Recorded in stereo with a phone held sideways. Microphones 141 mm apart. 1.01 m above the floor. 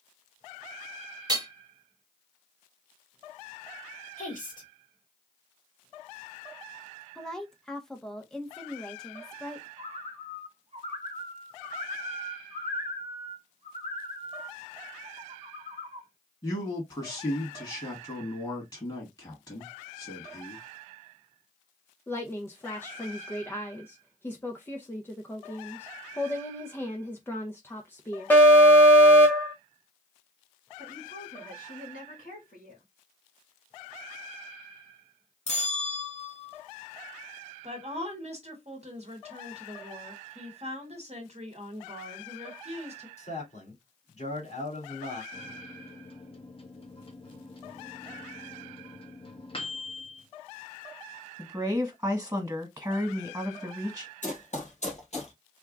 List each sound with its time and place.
1.3 s hammering: 30° right (ahead or behind), 1.0 m
4.2 s a woman speaking: 70° left (ahead or behind), 2 m
7.2 s a woman speaking: 5° left (ahead or behind), 0.9 m
9.8 s a bird: 45° right (ahead or behind), 1.1 m
16.4 s a man speaking: 30° left (ahead or behind), 2.0 m
22.1 s a woman speaking: 15° left (ahead or behind), 0.6 m
28.3 s an alarm: 15° left (ahead or behind), 1.2 m
30.8 s a woman speaking: 70° left (ahead or behind), 2.5 m
35.5 s a bell: 55° left (ahead or behind), 0.8 m
37.6 s a woman speaking: 50° right (ahead or behind), 1.3 m
43.2 s a man speaking: 50° left (ahead or behind), 2.5 m
45.3 s a microwave: 40° left (ahead or behind), 1.2 m
51.4 s a woman speaking: 25° right (ahead or behind), 1.1 m
54.2 s running footsteps: 60° left (ahead or behind), 1.8 m; by 55.3 s 45° left (ahead or behind), 1.6 m